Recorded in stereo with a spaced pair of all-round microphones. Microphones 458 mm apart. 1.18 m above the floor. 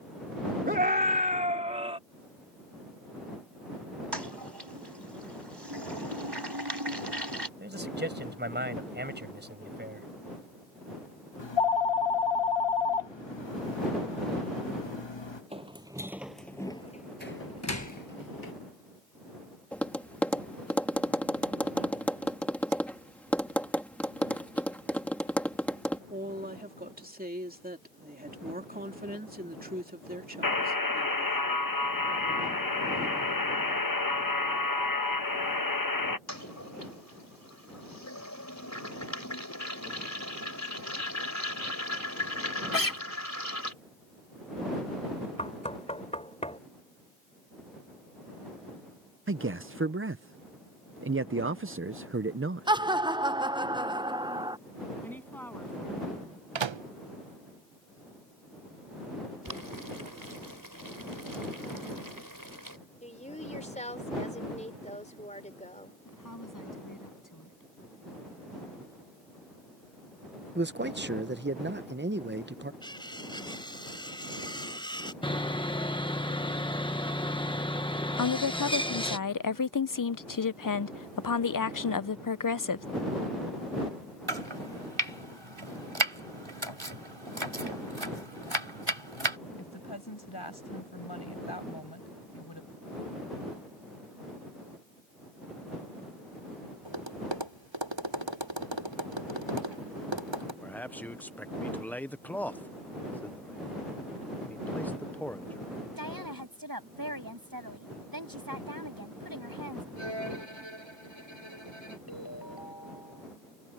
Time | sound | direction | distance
0.7 | a scream | 20° right (ahead or behind) | ?
4.1 | a toilet flushing | 55° right (ahead or behind) | ?
7.6 | a man speaking | 20° right (ahead or behind) | ?
11.4 | a phone ringing | 70° left (ahead or behind) | ?
15.5 | footsteps | 15° right (ahead or behind) | ?
19.7 | tapping | 5° left (ahead or behind) | ?
26.1 | a woman speaking | 20° right (ahead or behind) | ?
30.4 | a buzzer | 45° left (ahead or behind) | ?
36.3 | a toilet flushing | 35° left (ahead or behind) | ?
42.7 | a guitar | 45° left (ahead or behind) | ?
45.4 | knocking | 15° left (ahead or behind) | ?
49.3 | a man speaking | 30° right (ahead or behind) | ?
52.7 | laughter | 10° right (ahead or behind) | ?
55.0 | a woman speaking | 5° left (ahead or behind) | ?
56.5 | a microwave | 75° right (ahead or behind) | ?
59.5 | boiling | 45° right (ahead or behind) | ?
63.0 | a woman speaking | 15° left (ahead or behind) | ?
66.0 | a woman speaking | 45° left (ahead or behind) | ?
70.5 | a man speaking | 25° right (ahead or behind) | ?
72.8 | cutlery clinking | 10° left (ahead or behind) | ?
75.2 | sawing | 10° left (ahead or behind) | ?
78.2 | a woman speaking | 45° left (ahead or behind) | ?
84.3 | chopping | 80° right | ?
89.6 | a woman speaking | 60° left (ahead or behind) | ?
96.8 | tapping | 75° right (ahead or behind) | ?
100.6 | a man speaking | 5° left (ahead or behind) | ?
106.0 | a woman speaking | 50° right (ahead or behind) | ?
110.0 | a violin | 75° right (ahead or behind) | ?
112.1 | a ringtone | 55° left (ahead or behind) | ?